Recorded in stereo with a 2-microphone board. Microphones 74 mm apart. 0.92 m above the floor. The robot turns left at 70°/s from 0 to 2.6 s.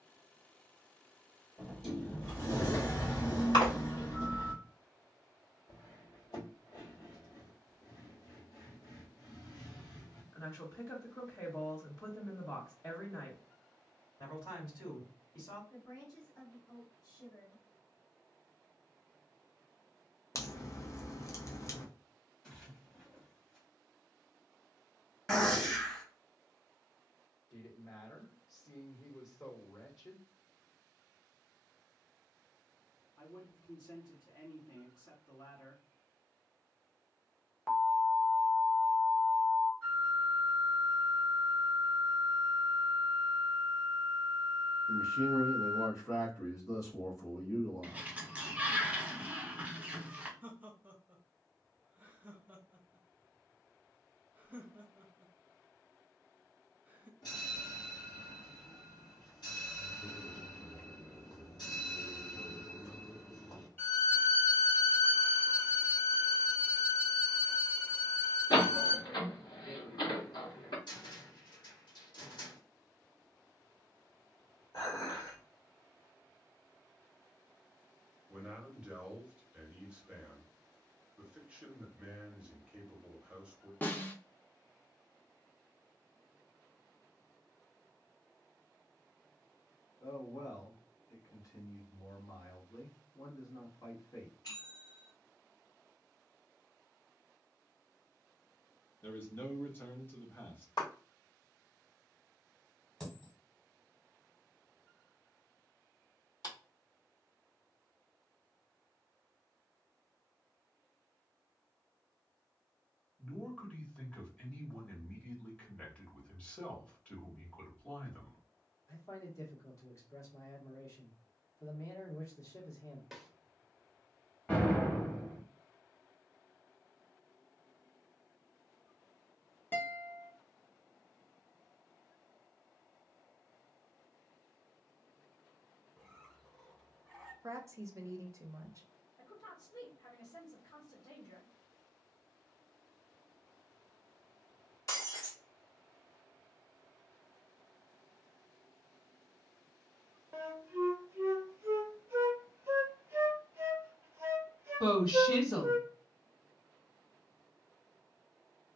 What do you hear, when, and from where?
1.6 s a sliding door: 165° right, 1.4 m; by 4.5 s 120° left, 1.4 m
3.5 s a splash: 85° left, 1.5 m
5.7 s cutlery clinking: 70° left (ahead or behind), 1.4 m
10.3 s a woman speaking: 50° left (ahead or behind), 1.4 m
14.2 s a man speaking: 55° left (ahead or behind), 1.8 m
15.7 s a woman speaking: 50° left (ahead or behind), 1.4 m
20.4 s a crack: 40° left (ahead or behind), 0.5 m
22.4 s a splash: 10° left (ahead or behind), 1.2 m
25.3 s a gunshot: 5° left (ahead or behind), 1.5 m
27.5 s a woman speaking: 45° left (ahead or behind), 1.1 m
33.2 s a man speaking: 55° left (ahead or behind), 1.7 m
37.7 s an alarm: 5° left (ahead or behind), 0.7 m
39.8 s a flute: 10° left (ahead or behind), 1.3 m
44.9 s a man speaking: 45° left (ahead or behind), 0.9 m
47.8 s a sliding door: 20° right (ahead or behind), 0.6 m
50.4 s laughter: 25° right (ahead or behind), 0.7 m
57.2 s a bell: 65° left (ahead or behind), 1.8 m
63.8 s a violin: 20° left (ahead or behind), 0.8 m
68.5 s a door slam: 85° left, 1.1 m
70.9 s a cupboard door: 80° left, 1.3 m
74.7 s dishes clattering: 70° left (ahead or behind), 1.5 m
78.3 s a man speaking: 15° right (ahead or behind), 0.9 m
83.8 s a snare drum: 25° left (ahead or behind), 0.7 m
90.0 s a man speaking: 50° left (ahead or behind), 1.3 m
94.4 s a bell: 75° left (ahead or behind), 1.6 m
99.0 s a man speaking: 25° left (ahead or behind), 1.0 m
100.8 s a clap: 70° left (ahead or behind), 1.7 m
103.0 s a dropped coin: 10° left (ahead or behind), 1.4 m
106.4 s a clap: 60° left (ahead or behind), 1.6 m
113.2 s a man speaking: 15° left (ahead or behind), 1.3 m
118.9 s a man speaking: 40° left (ahead or behind), 1.2 m
123.1 s a snare drum: 5° right (ahead or behind), 0.6 m
124.5 s an explosion: 20° left (ahead or behind), 1.0 m
129.7 s a guitar: 25° left (ahead or behind), 0.7 m
136.0 s a squeak: 10° left (ahead or behind), 1.4 m
137.4 s a woman speaking: 40° right (ahead or behind), 0.6 m
139.2 s a woman speaking: 60° left (ahead or behind), 1.2 m
144.9 s breaking glass: 50° left (ahead or behind), 1.2 m
150.3 s a flute: 30° right (ahead or behind), 0.6 m
154.8 s a woman speaking: 70° left (ahead or behind), 1.7 m